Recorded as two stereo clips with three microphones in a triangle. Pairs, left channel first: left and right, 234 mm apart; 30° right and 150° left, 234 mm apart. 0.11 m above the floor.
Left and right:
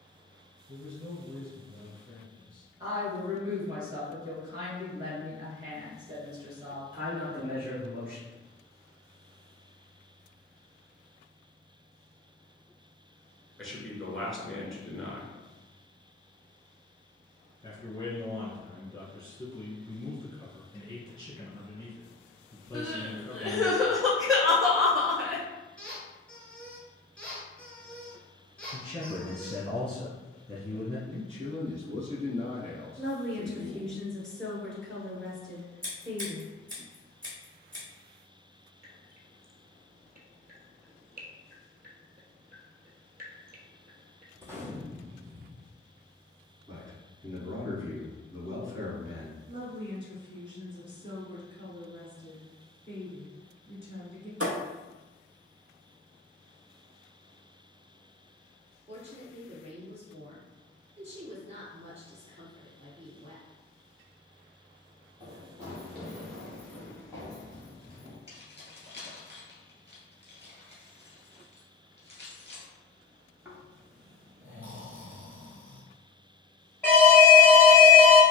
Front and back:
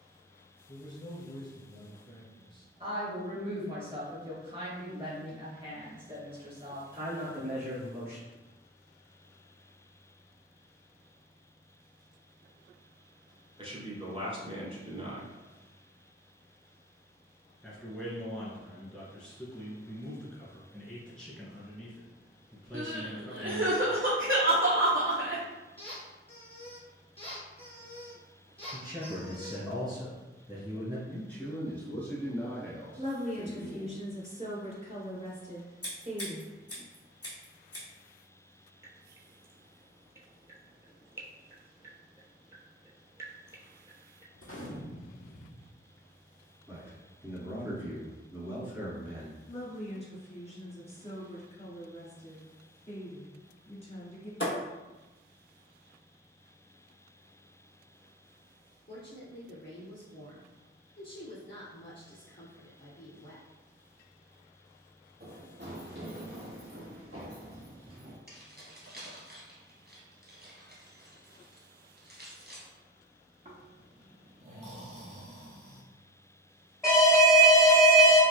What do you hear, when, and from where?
0.7 s a man speaking: 10° left, 1.2 m
2.8 s a woman speaking: 155° right, 1.9 m
6.9 s a man speaking: 175° right, 1.7 m
13.6 s a man speaking: straight behind, 1.1 m
17.6 s a man speaking: 50° left, 1.5 m
22.7 s crying: straight behind, 1.3 m
25.8 s a squeak: 10° left, 1.1 m
28.7 s a man speaking: 100° left, 1.1 m
31.1 s a man speaking: 110° right, 1.3 m
33.0 s a woman speaking: 175° left, 1.4 m
35.8 s scissors: 35° right, 1.6 m
38.8 s dripping: 130° right, 0.6 m
44.4 s a gunshot: 10° right, 0.9 m
46.7 s a man speaking: 145° right, 1.4 m
49.5 s a woman speaking: 55° right, 1.3 m
54.4 s a thud: 70° right, 0.7 m
58.9 s a woman speaking: 35° right, 1.9 m
65.2 s running footsteps: 160° right, 1.7 m; by 68.2 s 155° left, 2.5 m
68.3 s keys jangling: 140° left, 1.4 m
73.5 s snoring: 165° right, 1.0 m
76.8 s an alarm: 25° left, 1.2 m